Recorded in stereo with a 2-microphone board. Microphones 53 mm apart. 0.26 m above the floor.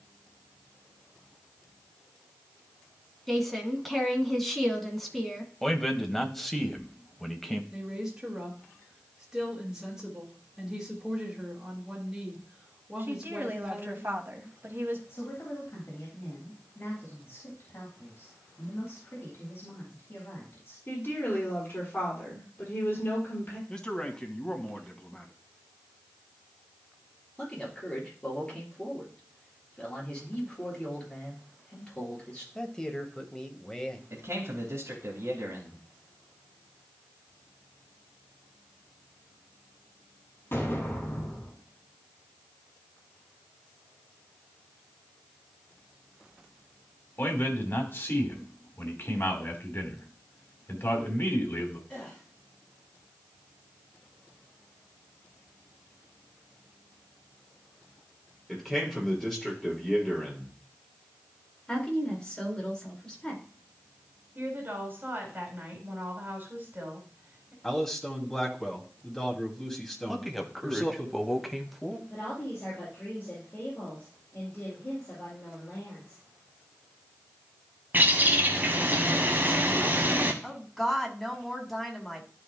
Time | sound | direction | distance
3.3 | a woman speaking | 5° left (ahead or behind) | 2 m
5.6 | a man speaking | 5° left (ahead or behind) | 1.2 m
7.7 | a woman speaking | 5° right (ahead or behind) | 4 m
13.0 | a woman speaking | 45° right (ahead or behind) | 1.6 m
15.1 | a woman speaking | 50° left (ahead or behind) | 3.5 m
20.9 | a woman speaking | 35° left (ahead or behind) | 5 m
23.7 | a man speaking | 15° left (ahead or behind) | 1.8 m
27.4 | a man speaking | 20° left (ahead or behind) | 4 m
32.5 | a man speaking | 15° left (ahead or behind) | 1.1 m
34.1 | a man speaking | 55° right (ahead or behind) | 3 m
40.5 | an explosion | 45° left (ahead or behind) | 4.5 m
47.2 | a man speaking | 45° left (ahead or behind) | 2 m
51.9 | a gasp | 20° left (ahead or behind) | 4.5 m
58.5 | a man speaking | 5° left (ahead or behind) | 4.5 m
61.7 | a woman speaking | 20° left (ahead or behind) | 3.5 m
64.3 | a woman speaking | 35° right (ahead or behind) | 3.5 m
67.6 | a man speaking | 10° left (ahead or behind) | 1.7 m
70.1 | a man speaking | centre (ahead or behind) | 1.3 m
72.1 | a woman speaking | 30° left (ahead or behind) | 5 m
77.9 | a bird | 35° right (ahead or behind) | 1.1 m
80.4 | a woman speaking | 5° left (ahead or behind) | 2 m